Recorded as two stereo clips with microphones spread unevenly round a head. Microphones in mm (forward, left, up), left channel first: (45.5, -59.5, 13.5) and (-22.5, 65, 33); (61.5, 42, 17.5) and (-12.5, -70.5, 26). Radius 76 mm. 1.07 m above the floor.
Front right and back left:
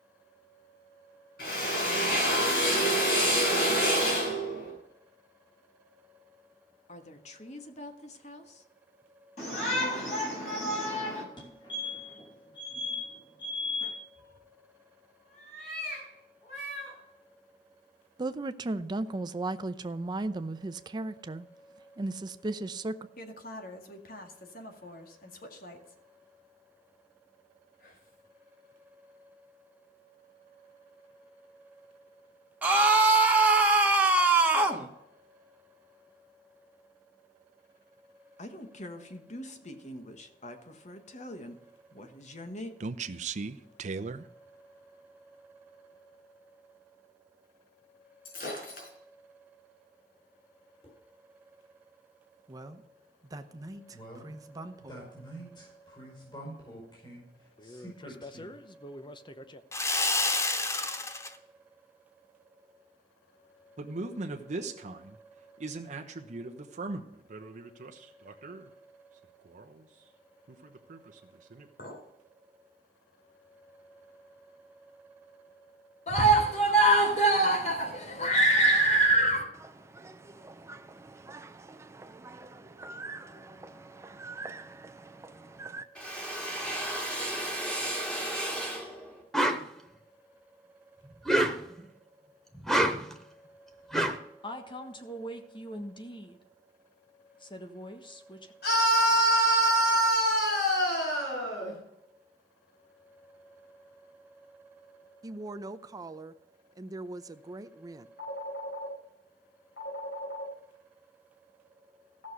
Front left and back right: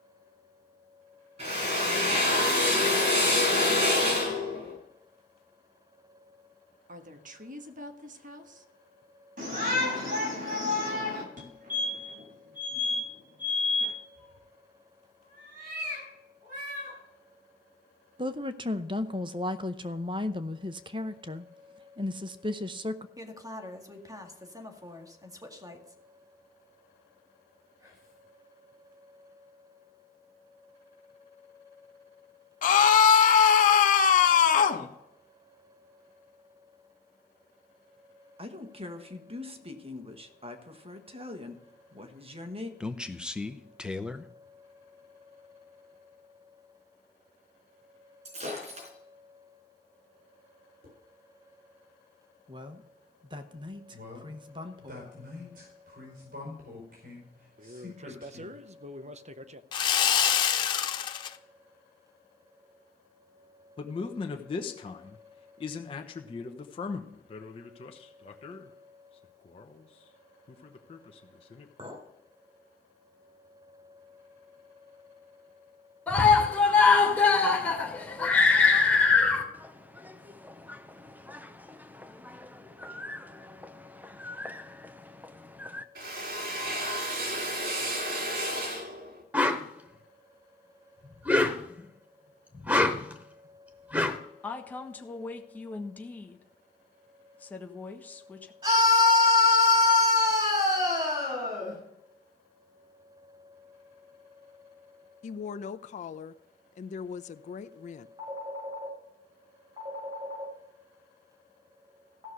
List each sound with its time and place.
1.4 s a drill: 85° right, 7 m
6.9 s a woman speaking: 105° right, 1.3 m
9.4 s a shout: 105° right, 8.5 m
11.4 s a fire alarm: 115° right, 3 m
14.2 s a cat meowing: 105° right, 7.5 m
18.2 s a woman speaking: straight behind, 0.6 m
23.2 s a woman speaking: 60° right, 2.0 m
27.8 s whispering: 60° right, 2 m
32.6 s a scream: 40° left, 1.4 m
38.4 s a woman speaking: 85° right, 1.5 m
42.8 s a man speaking: 150° left, 0.7 m
48.2 s breaking glass: 90° right, 4.5 m
50.8 s dishes clattering: 115° right, 6.5 m
52.5 s a man speaking: 175° right, 1.0 m
53.9 s a man speaking: 120° right, 5.5 m
57.6 s a man speaking: 105° right, 0.8 m
59.7 s sawing: 10° left, 0.9 m
63.8 s a man speaking: 90° left, 1.2 m
67.1 s a man speaking: 95° left, 1.1 m
71.8 s a clink: 75° right, 2.5 m
76.1 s a scream: 25° right, 3.5 m
79.5 s a bird: 175° left, 0.6 m
86.0 s a drill: 145° right, 2 m
89.3 s a whoosh: 170° right, 0.8 m
94.4 s a woman speaking: 15° right, 1.4 m
98.6 s a scream: 70° right, 5.5 m
105.2 s a woman speaking: 50° left, 0.6 m
108.2 s a phone ringing: 70° right, 4.5 m